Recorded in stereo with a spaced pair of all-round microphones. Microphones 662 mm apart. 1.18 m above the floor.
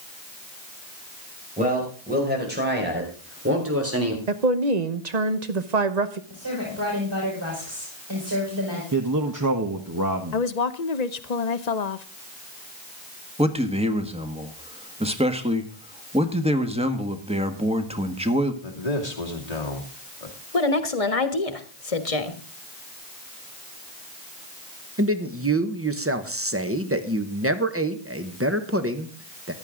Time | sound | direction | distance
1.6 | a man speaking | 10° right (ahead or behind) | 6 m
4.3 | a woman speaking | 80° right | 1.2 m
6.3 | a woman speaking | 40° right (ahead or behind) | 5 m
8.9 | a man speaking | 30° right (ahead or behind) | 1.1 m
10.3 | a woman speaking | 75° left (ahead or behind) | 0.9 m
13.4 | a man speaking | 10° right (ahead or behind) | 1.5 m
18.6 | a man speaking | 70° left (ahead or behind) | 3 m
20.5 | a woman speaking | 60° left (ahead or behind) | 1.6 m
25.0 | a man speaking | 20° right (ahead or behind) | 1.3 m